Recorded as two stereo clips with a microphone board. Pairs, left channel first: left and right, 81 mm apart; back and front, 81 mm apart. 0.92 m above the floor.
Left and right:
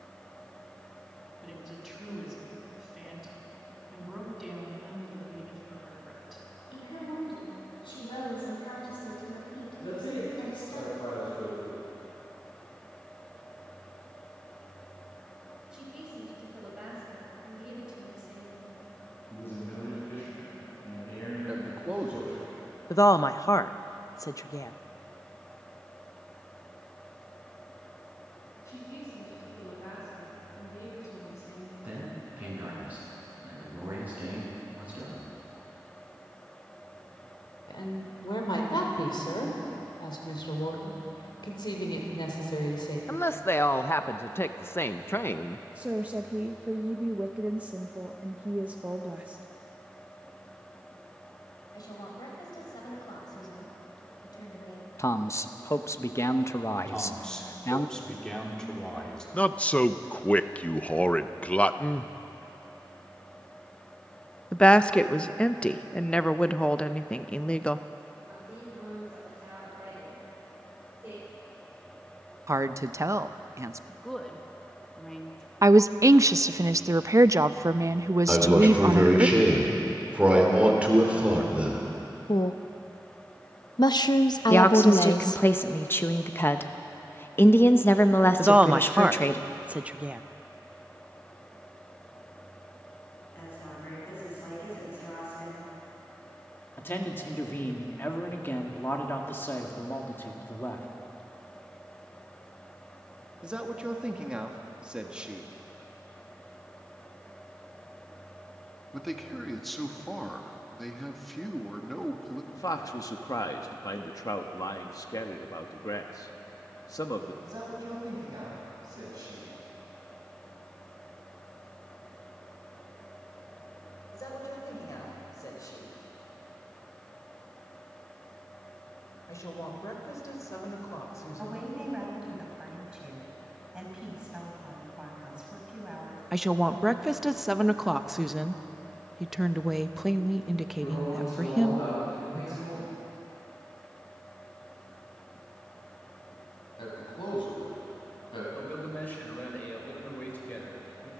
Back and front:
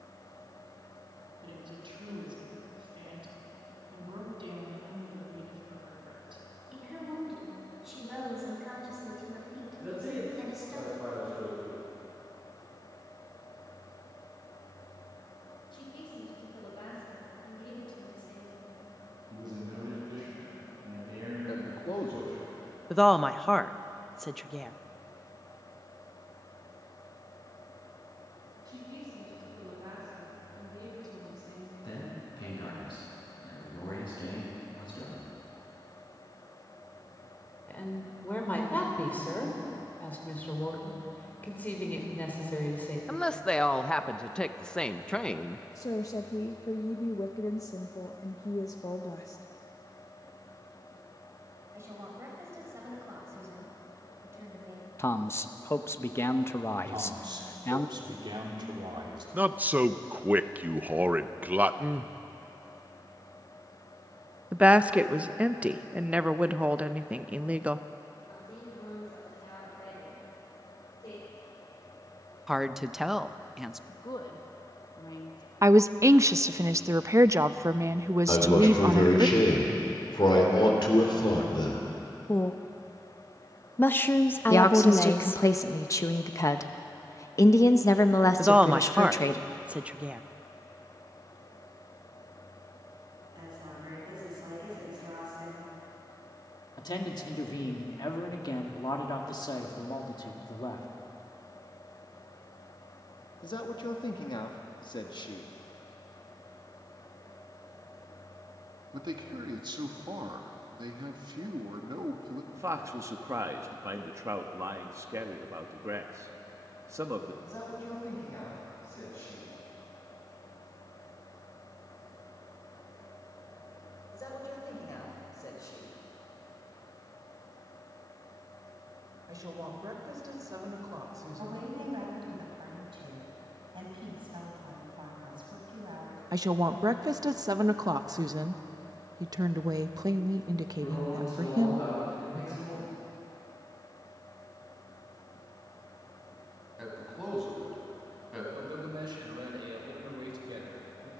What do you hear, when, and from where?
1.4 s a woman speaking: straight ahead, 6 m
6.7 s a woman speaking: 85° left, 8.5 m
9.8 s a man speaking: 70° left, 7.5 m
15.7 s a woman speaking: 170° right, 6 m
19.3 s a man speaking: 30° left, 7 m
21.5 s a man speaking: 160° right, 1.5 m
22.9 s a woman speaking: 95° left, 0.6 m
28.6 s a woman speaking: 40° left, 8 m
31.8 s a man speaking: 160° right, 9.5 m
37.7 s a woman speaking: 110° left, 3.5 m
43.1 s a woman speaking: 110° left, 0.5 m
45.8 s a woman speaking: 155° right, 0.8 m
51.7 s a woman speaking: 55° left, 4.5 m
55.0 s a man speaking: 130° left, 0.8 m
56.9 s a man speaking: 10° left, 3 m
59.3 s a man speaking: 40° left, 0.6 m
64.5 s a woman speaking: 35° left, 0.5 m
68.3 s a woman speaking: 155° right, 4.5 m
72.5 s a woman speaking: 80° right, 0.6 m
73.9 s a woman speaking: 175° left, 1.4 m
75.6 s a woman speaking: 45° right, 0.5 m
78.3 s a man speaking: 165° right, 3.5 m
82.3 s a woman speaking: 120° left, 0.6 m
84.5 s a woman speaking: 145° left, 0.9 m
88.4 s a woman speaking: 45° right, 0.5 m
93.3 s a woman speaking: 30° left, 9 m
96.8 s a man speaking: 155° left, 1.9 m
103.4 s a man speaking: 165° right, 1.4 m
108.9 s a man speaking: straight ahead, 1.6 m
112.5 s a man speaking: 50° left, 1.2 m
117.4 s a man speaking: 135° right, 6 m
124.1 s a man speaking: 135° left, 4.5 m
129.3 s a woman speaking: 40° left, 3 m
131.4 s a woman speaking: 10° right, 5.5 m
136.3 s a woman speaking: 5° right, 0.8 m
140.8 s a man speaking: 135° left, 9 m
146.8 s a man speaking: 85° left, 5.5 m
148.5 s a man speaking: 20° left, 4 m